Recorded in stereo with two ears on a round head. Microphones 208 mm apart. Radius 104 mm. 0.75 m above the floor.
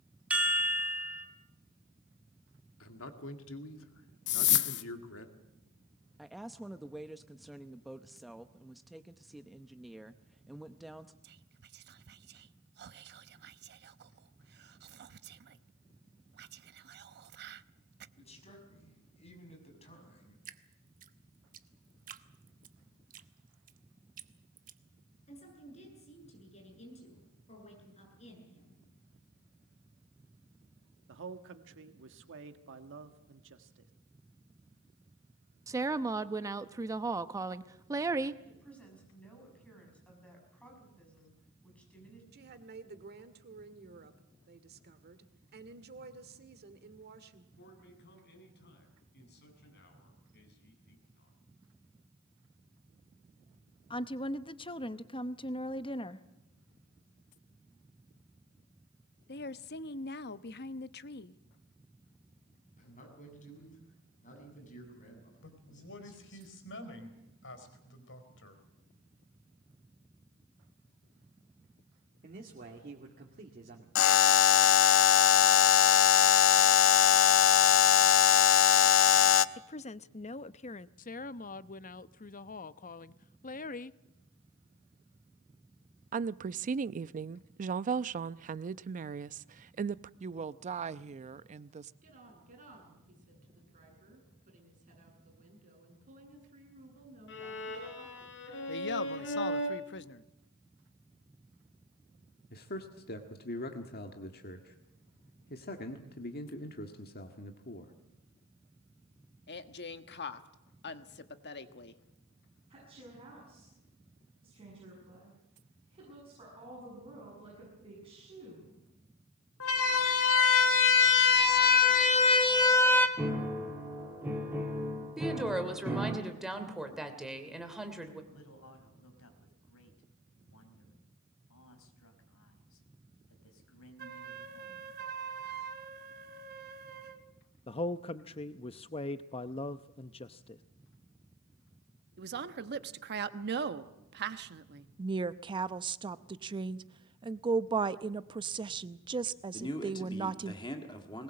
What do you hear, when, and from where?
0.3 s a chime: 5° right (ahead or behind), 2.5 m
2.8 s a man speaking: 60° left (ahead or behind), 2.5 m
4.3 s a whoosh: 50° left (ahead or behind), 0.9 m
6.2 s a woman speaking: centre (ahead or behind), 0.7 m
11.2 s whispering: 45° right (ahead or behind), 0.8 m
18.2 s a man speaking: 30° left (ahead or behind), 5.5 m
20.4 s dripping: 35° right (ahead or behind), 1.1 m
25.3 s a woman speaking: 30° left (ahead or behind), 8.5 m
31.1 s a man speaking: 55° right (ahead or behind), 1.6 m
35.7 s a woman speaking: 15° right (ahead or behind), 0.7 m
38.5 s a woman speaking: 5° left (ahead or behind), 7.5 m
42.3 s a woman speaking: 45° right (ahead or behind), 1.9 m
47.6 s a man speaking: 50° left (ahead or behind), 6.5 m
53.9 s a woman speaking: 20° left (ahead or behind), 0.8 m
59.3 s a woman speaking: 45° left (ahead or behind), 0.7 m
62.8 s a man speaking: 35° left (ahead or behind), 8 m
65.4 s a man speaking: 55° left (ahead or behind), 4.5 m
72.2 s a man speaking: 40° right (ahead or behind), 2.5 m
74.0 s a buzzer: 60° left (ahead or behind), 0.6 m
79.5 s a woman speaking: 30° left (ahead or behind), 0.5 m
81.0 s a woman speaking: 35° left (ahead or behind), 0.6 m
86.1 s a woman speaking: 35° right (ahead or behind), 0.5 m
90.2 s a woman speaking: 30° right (ahead or behind), 0.5 m
92.0 s a woman speaking: 35° right (ahead or behind), 7.5 m
97.3 s a violin: 55° left (ahead or behind), 5 m
98.7 s a man speaking: 50° left (ahead or behind), 0.8 m
102.5 s a man speaking: 45° left (ahead or behind), 1.6 m
109.5 s a woman speaking: 50° left (ahead or behind), 1.5 m
112.7 s a woman speaking: 25° right (ahead or behind), 7.5 m
119.6 s a siren: 65° left (ahead or behind), 2.5 m; by 123.1 s 5° left (ahead or behind), 1.7 m
123.2 s a piano: 10° right (ahead or behind), 3.5 m
125.2 s a woman speaking: centre (ahead or behind), 3 m
128.3 s a man speaking: 70° left (ahead or behind), 4 m
134.0 s a flute: 45° right (ahead or behind), 1.5 m
137.7 s a man speaking: 25° left (ahead or behind), 0.5 m
142.2 s a woman speaking: 45° right (ahead or behind), 1.1 m
145.0 s a woman speaking: 20° right (ahead or behind), 0.6 m
149.5 s a man speaking: 20° left (ahead or behind), 2 m